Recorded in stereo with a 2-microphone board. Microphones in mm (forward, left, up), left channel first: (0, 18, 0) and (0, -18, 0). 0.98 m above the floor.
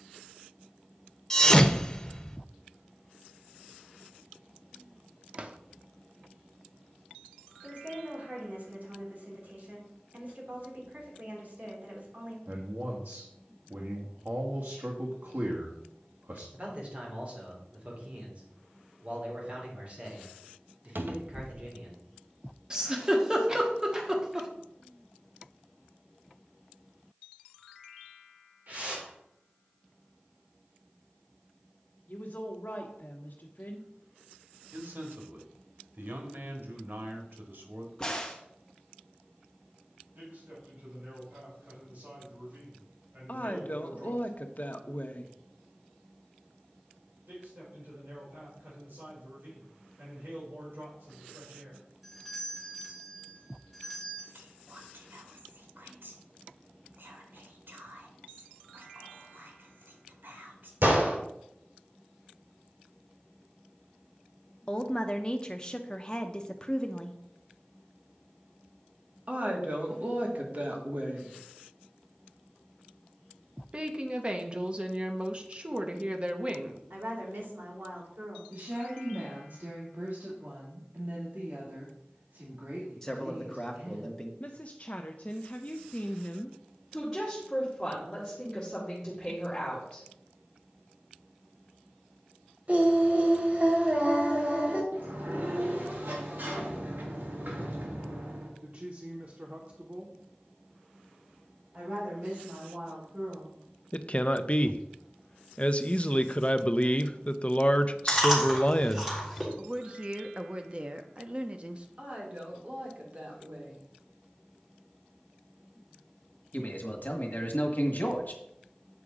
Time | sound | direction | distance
1.3 | a thud | 20° left (ahead or behind) | 0.7 m
5.4 | a drawer | 35° right (ahead or behind) | 0.7 m
7.6 | a woman speaking | 50° right (ahead or behind) | 3.5 m
12.5 | a man speaking | 75° right (ahead or behind) | 1.2 m
16.5 | a man speaking | 40° right (ahead or behind) | 3 m
20.9 | a cupboard door | 75° right (ahead or behind) | 0.7 m
22.7 | a giggle | 20° right (ahead or behind) | 1.3 m
28.7 | a whoosh | 50° right (ahead or behind) | 3 m
32.1 | a woman speaking | 55° left (ahead or behind) | 1.2 m
34.7 | a man speaking | 75° right (ahead or behind) | 1.8 m
38.0 | a crack | 20° left (ahead or behind) | 1.4 m
40.1 | a man speaking | 65° right (ahead or behind) | 4.5 m
43.3 | a woman speaking | 50° left (ahead or behind) | 0.9 m
47.3 | a man speaking | 80° right | 4.5 m
52.0 | a doorbell | 5° right (ahead or behind) | 3 m
54.3 | whispering | 80° right | 2.5 m
60.8 | a gunshot | 85° right | 3 m
64.7 | a woman speaking | 20° left (ahead or behind) | 0.6 m
69.3 | a woman speaking | 45° right (ahead or behind) | 1.8 m
73.7 | a woman speaking | 30° right (ahead or behind) | 0.9 m
76.9 | a woman speaking | 75° right (ahead or behind) | 3 m
78.5 | a woman speaking | 70° right (ahead or behind) | 2.5 m
83.0 | a man speaking | 10° left (ahead or behind) | 1.6 m
84.4 | a woman speaking | 35° left (ahead or behind) | 0.6 m
86.9 | a woman speaking | 5° left (ahead or behind) | 2 m
92.7 | singing | 45° right (ahead or behind) | 1.8 m
94.9 | a sliding door | 65° right (ahead or behind) | 2.0 m
98.6 | a woman speaking | 50° right (ahead or behind) | 1.0 m
101.7 | a woman speaking | 50° right (ahead or behind) | 4 m
103.9 | a man speaking | 35° left (ahead or behind) | 0.5 m
108.1 | chewing | 10° right (ahead or behind) | 3.5 m
109.6 | a woman speaking | 30° right (ahead or behind) | 0.7 m
112.0 | a woman speaking | 45° right (ahead or behind) | 2.5 m
116.5 | a man speaking | 55° left (ahead or behind) | 1.6 m